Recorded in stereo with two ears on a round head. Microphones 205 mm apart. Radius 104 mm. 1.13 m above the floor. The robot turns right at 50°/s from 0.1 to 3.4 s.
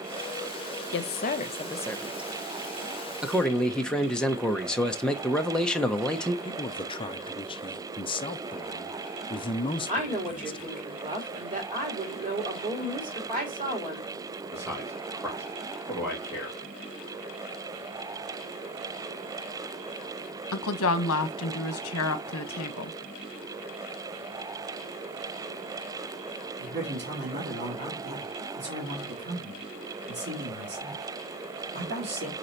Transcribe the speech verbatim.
Yes, sir, said the servant. Accordingly, he framed his enquiry so as to make the revelation of a latent people of the tribe to which he himself belonged was the most... I know what you're thinking, Buff, that I wouldn't know a bull moose if I saw one. Besides, crap, what do I care? Uncle John laughed and drew his chair up to the table. I heard him tell my mother all about that. That's where I wanted to come and see you myself. Are thou sick?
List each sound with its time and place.
0.9 s a woman speaking: 120° left, 0.7 m; by 2.3 s 170° right, 0.7 m
3.2 s a man speaking: 5° right (ahead or behind), 0.7 m; by 6.3 s 5° left (ahead or behind), 0.7 m
6.5 s a man speaking: 20° left (ahead or behind), 0.6 m
9.9 s a woman speaking: 40° right (ahead or behind), 4 m
14.5 s a man speaking: 10° right (ahead or behind), 2.5 m
20.5 s a woman speaking: 65° left (ahead or behind), 1.0 m
26.6 s a man speaking: 55° right (ahead or behind), 2.5 m